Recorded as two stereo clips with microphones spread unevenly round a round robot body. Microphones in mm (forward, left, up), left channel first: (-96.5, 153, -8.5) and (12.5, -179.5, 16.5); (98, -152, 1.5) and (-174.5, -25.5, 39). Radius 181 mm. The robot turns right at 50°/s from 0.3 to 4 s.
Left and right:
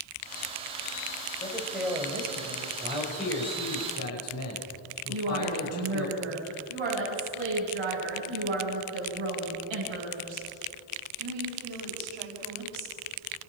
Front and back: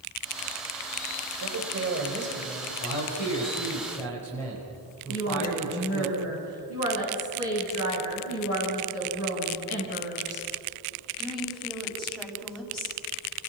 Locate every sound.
1.4 s a man speaking: straight behind, 5 m; by 2.7 s 115° right, 5 m
2.8 s a man speaking: 5° right, 5.5 m; by 6.1 s 60° left, 5.5 m
5.1 s a woman speaking: 65° right, 7 m
11.2 s a woman speaking: 100° right, 6 m